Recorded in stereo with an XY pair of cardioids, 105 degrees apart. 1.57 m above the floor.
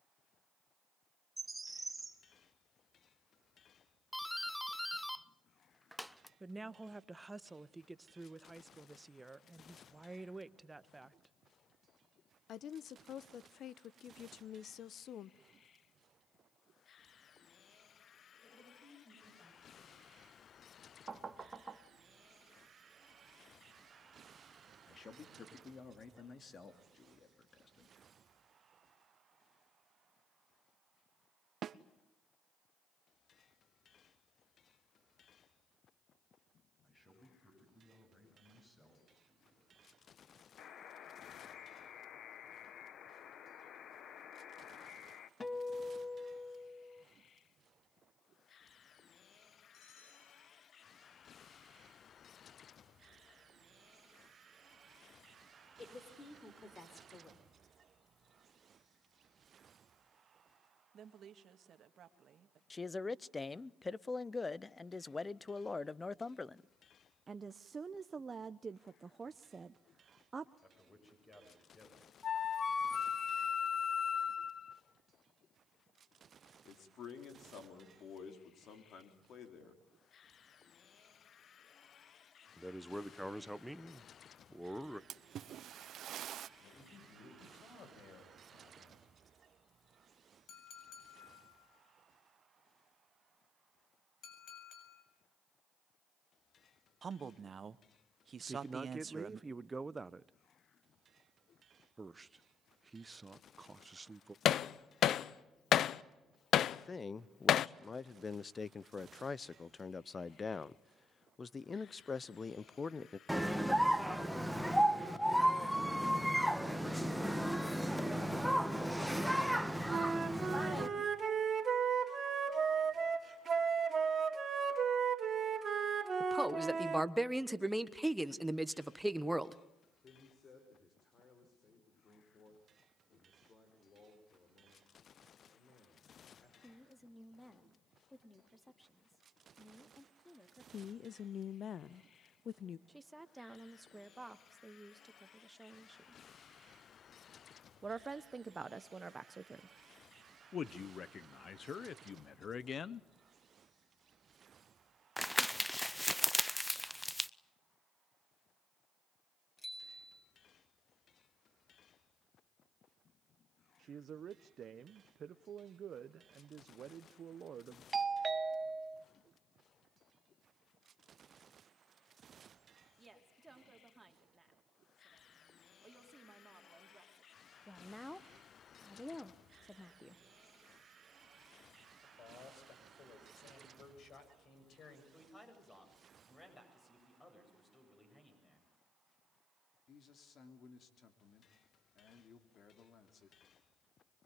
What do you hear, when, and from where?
1.4 s a bird: 15° right, 4 m
4.1 s a doorbell: straight ahead, 0.7 m
6.4 s a woman speaking: 20° right, 1.1 m
12.5 s a woman speaking: 60° left, 0.9 m
18.4 s a woman speaking: 45° left, 9 m
21.1 s knocking: 25° right, 1.8 m
24.9 s a man speaking: 40° left, 3 m
31.6 s a snare drum: 55° right, 1.0 m
36.8 s a man speaking: 20° left, 9 m
40.6 s a buzzer: 60° left, 1.2 m
45.4 s a guitar: 25° left, 1.8 m
49.7 s a bell: 70° left, 8.5 m
55.8 s a woman speaking: 30° left, 4 m
60.9 s a woman speaking: 60° right, 1.9 m
62.7 s a man speaking: 20° left, 0.7 m
67.3 s a woman speaking: 35° right, 0.8 m
70.6 s a man speaking: 20° left, 8.5 m
72.2 s a flute: 45° left, 0.9 m
76.7 s a man speaking: 65° left, 4.5 m
82.6 s a man speaking: straight ahead, 1.1 m
85.1 s a splash: 70° right, 0.9 m
86.6 s a man speaking: 60° left, 8.5 m
90.5 s a clink: 60° left, 7.5 m
97.0 s a man speaking: 40° right, 1.1 m
98.4 s a man speaking: 25° right, 0.7 m
102.0 s a man speaking: 25° right, 0.8 m
104.5 s hammering: 65° left, 0.6 m
106.7 s a man speaking: 30° left, 0.6 m
113.3 s a scream: 5° right, 1.9 m
119.9 s a flute: 40° right, 3 m
126.2 s a man speaking: 10° right, 1.3 m
130.0 s a man speaking: 40° left, 5.5 m
136.6 s a woman speaking: 10° left, 2.5 m
140.7 s a woman speaking: 50° left, 0.6 m
142.9 s a woman speaking: 10° right, 1.6 m
147.8 s a woman speaking: 30° right, 0.8 m
150.5 s a man speaking: 45° left, 0.9 m
155.2 s crumpling: 5° left, 0.6 m
159.6 s a bicycle bell: 15° left, 8 m
163.8 s a man speaking: 55° right, 0.8 m
167.9 s a doorbell: 30° right, 0.7 m
173.0 s a woman speaking: 20° right, 4 m
177.7 s a woman speaking: 10° left, 1.2 m
182.0 s a man speaking: 55° left, 6 m
185.1 s a man speaking: 15° left, 8.5 m
189.9 s a man speaking: 50° left, 3 m